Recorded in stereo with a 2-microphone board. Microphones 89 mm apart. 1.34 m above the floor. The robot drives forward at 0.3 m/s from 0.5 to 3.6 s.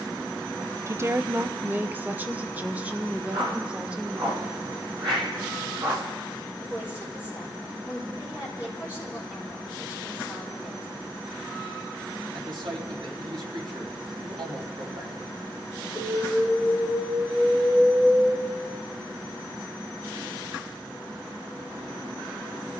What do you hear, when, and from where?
0.9 s a woman speaking: 35° right (ahead or behind), 0.6 m; by 4.3 s 15° right (ahead or behind), 1.3 m
3.3 s a whoosh: 75° right (ahead or behind), 2 m; by 6.1 s 70° right (ahead or behind), 2 m
6.6 s a woman speaking: 20° right (ahead or behind), 5 m
12.3 s a man speaking: 70° right (ahead or behind), 3 m
15.9 s an alarm: 50° right (ahead or behind), 8.5 m